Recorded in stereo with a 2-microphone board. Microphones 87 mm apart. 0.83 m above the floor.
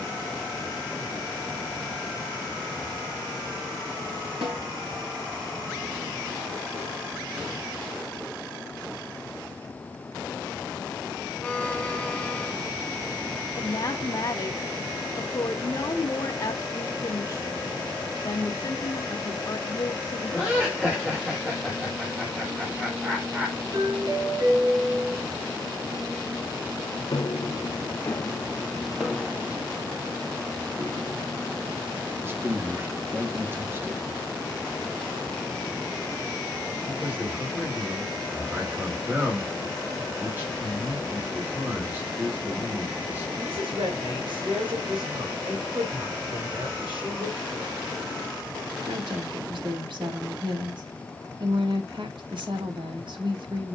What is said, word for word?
Mathematics afford no more absolute solution than the simplest of the argued I confirm which time equal times is the meaning of this. Missus Redmayne stares at this book and could not wonder if she would care. My jacket was laid beside our heels, and when I packed the saddlebags, we three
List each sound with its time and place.
4.4 s a snare drum: 75° right (ahead or behind), 3 m
11.4 s a violin: 15° left (ahead or behind), 0.6 m
13.6 s a woman speaking: 40° left (ahead or behind), 1.8 m
20.3 s laughter: 15° right (ahead or behind), 3 m
23.7 s a doorbell: 55° right (ahead or behind), 3 m
27.1 s footsteps: 55° left (ahead or behind), 1.6 m; by 32.8 s 55° right (ahead or behind), 4 m
32.2 s a man speaking: 25° right (ahead or behind), 1.6 m
36.9 s a man speaking: 25° right (ahead or behind), 4.5 m
43.4 s a woman speaking: 80° right, 5.5 m
48.9 s a woman speaking: 65° right (ahead or behind), 1.9 m